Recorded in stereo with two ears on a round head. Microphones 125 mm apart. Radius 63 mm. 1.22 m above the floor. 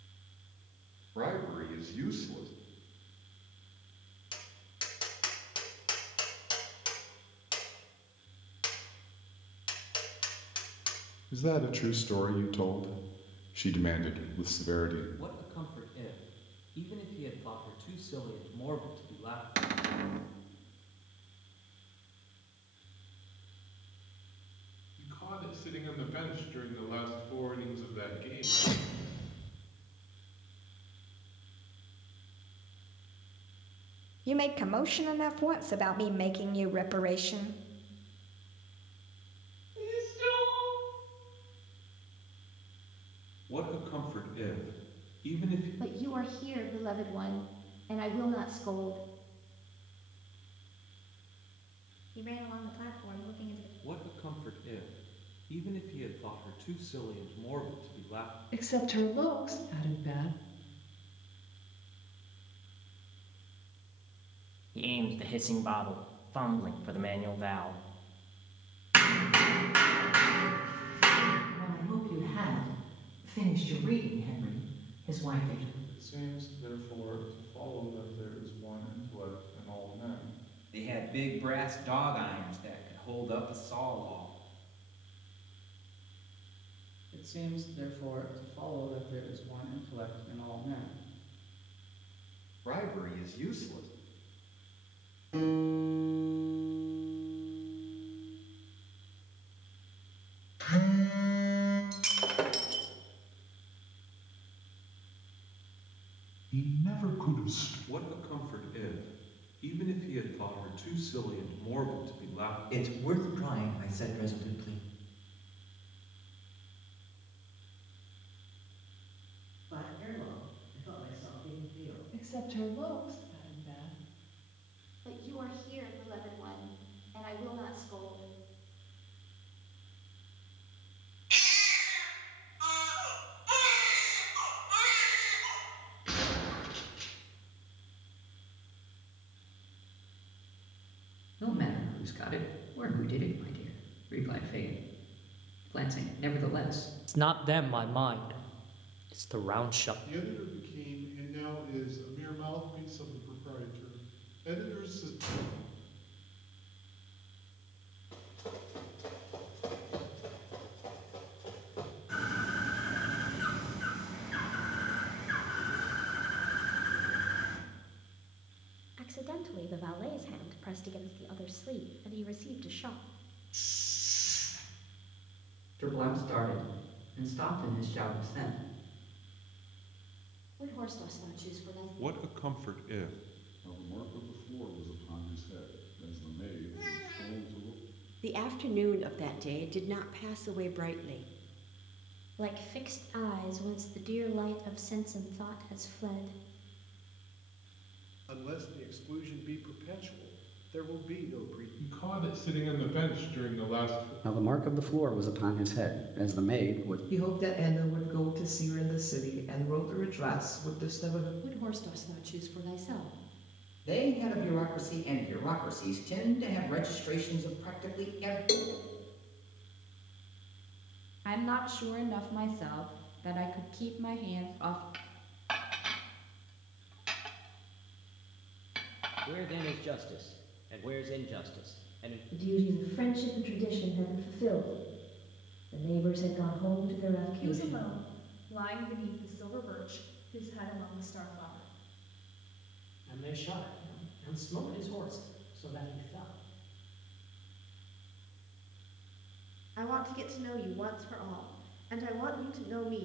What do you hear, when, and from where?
1.1 s a man speaking: 70° right (ahead or behind), 1.7 m
4.3 s tapping: 35° left (ahead or behind), 1.0 m
11.3 s a man speaking: 40° left (ahead or behind), 0.8 m
15.2 s a man speaking: 35° left (ahead or behind), 1.6 m
19.6 s a cupboard door: 60° right (ahead or behind), 0.6 m
25.0 s a man speaking: 75° left (ahead or behind), 2 m
28.4 s a thud: 30° left (ahead or behind), 0.6 m
34.3 s a woman speaking: 40° right (ahead or behind), 0.6 m
39.8 s crying: 85° right, 4.5 m
43.5 s a man speaking: 50° left (ahead or behind), 2 m
45.8 s a woman speaking: 10° right (ahead or behind), 1.2 m
52.1 s a woman speaking: 70° left (ahead or behind), 1.9 m
53.8 s a man speaking: 50° left (ahead or behind), 0.8 m
58.5 s a woman speaking: 75° left (ahead or behind), 0.9 m
64.8 s a man speaking: 10° right (ahead or behind), 1.0 m
68.9 s hammering: 15° right (ahead or behind), 1.1 m
71.5 s a woman speaking: 25° right (ahead or behind), 2.0 m
75.9 s a man speaking: 35° left (ahead or behind), 4 m
80.7 s a man speaking: 55° right (ahead or behind), 1.9 m
87.1 s a man speaking: 55° right (ahead or behind), 3 m
92.7 s a man speaking: 55° left (ahead or behind), 1.5 m
95.3 s a guitar: 20° right (ahead or behind), 5.5 m
100.6 s a phone buzzing: 80° left, 1.4 m
101.9 s breaking glass: 5° right (ahead or behind), 1.1 m
106.5 s a man speaking: 25° left (ahead or behind), 2.0 m
107.9 s a man speaking: 75° left (ahead or behind), 2.5 m
112.7 s a man speaking: 75° left (ahead or behind), 2.5 m
119.7 s a man speaking: 80° right, 3 m
122.1 s a woman speaking: 15° left (ahead or behind), 5.5 m
125.0 s a woman speaking: 15° right (ahead or behind), 3 m
131.3 s a baby crying: 45° right (ahead or behind), 4 m
136.1 s a gunshot: 5° right (ahead or behind), 4 m
141.4 s a man speaking: 85° left, 2 m
147.1 s a man speaking: 30° right (ahead or behind), 0.5 m
150.0 s a man speaking: 55° right (ahead or behind), 2.5 m
155.2 s a gunshot: 55° right (ahead or behind), 4 m
158.1 s running footsteps: 20° left (ahead or behind), 5 m; by 161.9 s 40° left (ahead or behind), 3.5 m
162.1 s a bird: 5° right (ahead or behind), 4.5 m
169.0 s a woman speaking: 10° right (ahead or behind), 1.1 m
173.5 s a hiss: 75° right (ahead or behind), 1.7 m
175.8 s a man speaking: 85° right, 4 m
180.6 s a woman speaking: 40° right (ahead or behind), 4 m
182.0 s a man speaking: 55° right (ahead or behind), 0.5 m
183.6 s a man speaking: 15° left (ahead or behind), 4 m
186.7 s a child speaking: 30° left (ahead or behind), 1.0 m
188.2 s a woman speaking: 45° right (ahead or behind), 0.8 m
192.4 s a woman speaking: 60° right (ahead or behind), 1.2 m
198.3 s a man speaking: 60° right (ahead or behind), 1.5 m
201.8 s a man speaking: 45° left (ahead or behind), 1.7 m
204.2 s a man speaking: 10° right (ahead or behind), 0.7 m
207.1 s a woman speaking: 15° left (ahead or behind), 1.1 m
211.4 s a woman speaking: 55° right (ahead or behind), 1.4 m
213.8 s a man speaking: 45° left (ahead or behind), 3.5 m
218.5 s a cowbell: 65° left (ahead or behind), 0.9 m
221.2 s a woman speaking: 75° right (ahead or behind), 0.8 m
224.9 s dishes clattering: 5° right (ahead or behind), 0.7 m
229.3 s a man speaking: 30° right (ahead or behind), 0.7 m
232.3 s a woman speaking: 35° left (ahead or behind), 2 m
237.4 s a woman speaking: 55° left (ahead or behind), 2 m
243.1 s a man speaking: 45° left (ahead or behind), 3 m
249.8 s a woman speaking: 70° right (ahead or behind), 1.4 m